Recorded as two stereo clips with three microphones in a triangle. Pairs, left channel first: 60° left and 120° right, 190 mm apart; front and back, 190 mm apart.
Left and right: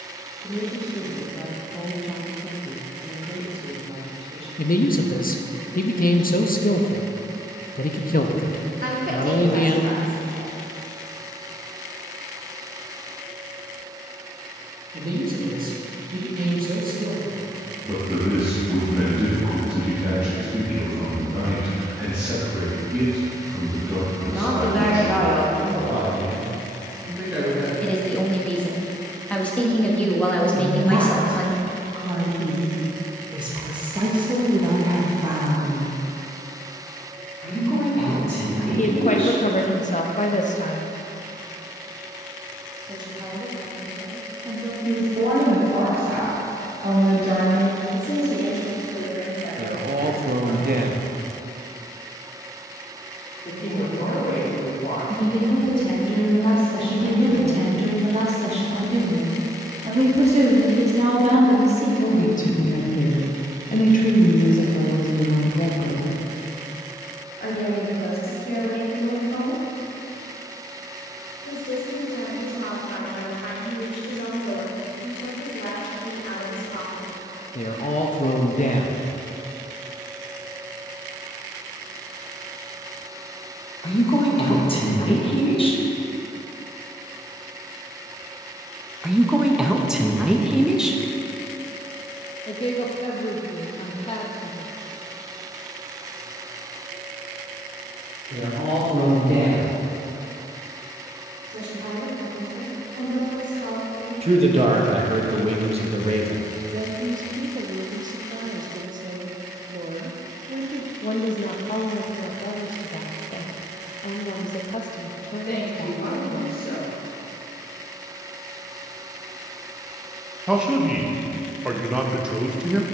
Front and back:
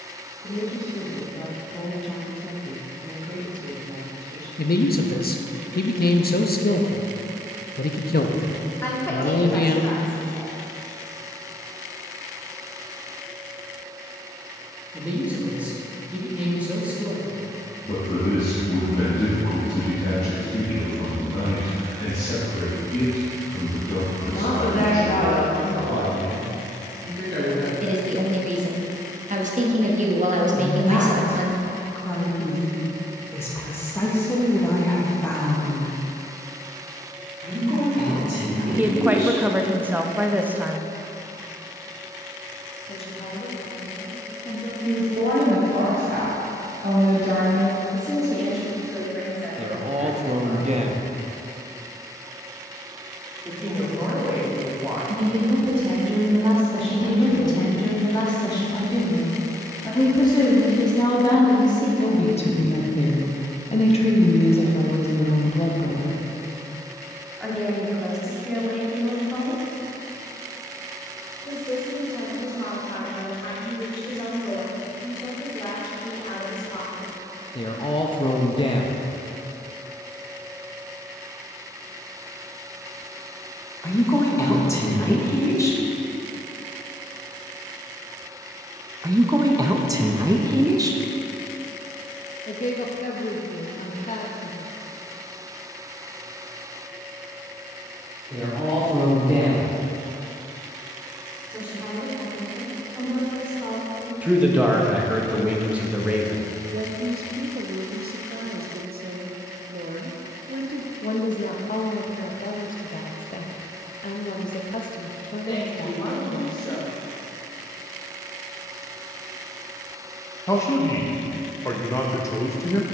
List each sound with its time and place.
0.4 s a woman speaking: 5° right, 1.3 m; by 4.5 s 170° right, 1.7 m
4.6 s a man speaking: 25° left, 0.6 m
8.8 s a woman speaking: 75° right, 1.5 m
14.9 s a man speaking: 100° right, 1.4 m
17.9 s a man speaking: 45° right, 1.9 m
24.3 s a woman speaking: 25° right, 1.2 m
25.6 s a man speaking: 160° left, 1.8 m
27.8 s a woman speaking: 140° left, 1.0 m
30.6 s a woman speaking: 70° right, 1.1 m
37.4 s a woman speaking: 135° left, 2 m
38.8 s a woman speaking: 100° left, 0.6 m
42.9 s a woman speaking: 55° right, 1.3 m
44.8 s a woman speaking: 155° right, 1.6 m
47.9 s a woman speaking: 90° left, 1.9 m
49.6 s a man speaking: 135° right, 0.6 m
53.4 s a woman speaking: 100° left, 2 m
55.1 s a woman speaking: 120° left, 2.5 m
56.8 s a woman speaking: 65° right, 1.4 m
62.0 s a woman speaking: 45° left, 1.0 m
67.4 s a woman speaking: 95° left, 1.7 m
71.5 s a woman speaking: 70° left, 2 m
77.5 s a man speaking: 50° left, 0.5 m
83.8 s a woman speaking: 60° left, 1.0 m
89.0 s a woman speaking: 160° left, 0.5 m
92.5 s a woman speaking: 15° left, 0.7 m
98.3 s a man speaking: 95° right, 2.0 m
101.5 s a woman speaking: 100° right, 2 m
104.2 s a man speaking: 105° right, 0.8 m
106.7 s a woman speaking: 160° right, 0.6 m
111.0 s a woman speaking: 30° left, 0.7 m
115.4 s a woman speaking: 65° left, 1.4 m
120.5 s a man speaking: 40° right, 0.7 m